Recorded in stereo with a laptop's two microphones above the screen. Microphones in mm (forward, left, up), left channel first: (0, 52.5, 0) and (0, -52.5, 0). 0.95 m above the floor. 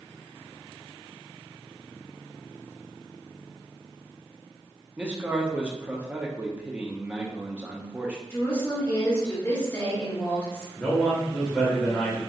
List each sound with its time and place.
5.0 s a man speaking: 15° right (ahead or behind), 0.6 m
8.3 s a woman speaking: 25° left (ahead or behind), 1.4 m
10.8 s a man speaking: 10° left (ahead or behind), 0.7 m